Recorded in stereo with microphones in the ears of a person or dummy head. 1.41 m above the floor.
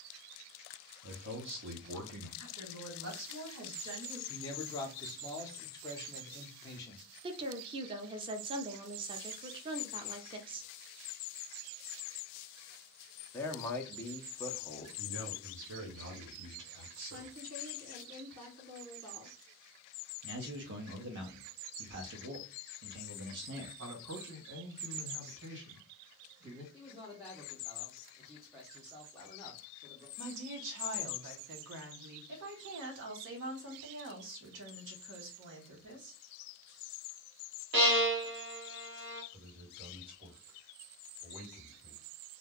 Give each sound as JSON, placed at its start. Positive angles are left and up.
{"t": 1.0, "sound": "a man speaking", "side_deg": -85, "distance_m": 0.7}
{"t": 2.4, "sound": "a woman speaking", "side_deg": -75, "distance_m": 1.6}
{"t": 4.3, "sound": "a man speaking", "side_deg": 15, "distance_m": 0.7}
{"t": 7.2, "sound": "a woman speaking", "side_deg": -30, "distance_m": 0.6}
{"t": 13.3, "sound": "a man speaking", "side_deg": 10, "distance_m": 0.6}
{"t": 15.0, "sound": "a man speaking", "side_deg": -75, "distance_m": 1.0}
{"t": 17.1, "sound": "a woman speaking", "side_deg": -75, "distance_m": 1.5}
{"t": 20.2, "sound": "a man speaking", "side_deg": -60, "distance_m": 0.8}
{"t": 23.8, "sound": "a man speaking", "side_deg": -65, "distance_m": 1.7}
{"t": 26.7, "sound": "a man speaking", "side_deg": 0, "distance_m": 0.8}
{"t": 30.2, "sound": "a woman speaking", "side_deg": -70, "distance_m": 0.9}
{"t": 32.3, "sound": "a woman speaking", "side_deg": -65, "distance_m": 1.1}
{"t": 37.7, "sound": "a violin", "side_deg": -65, "distance_m": 1.0}
{"t": 39.3, "sound": "a man speaking", "side_deg": -30, "distance_m": 1.6}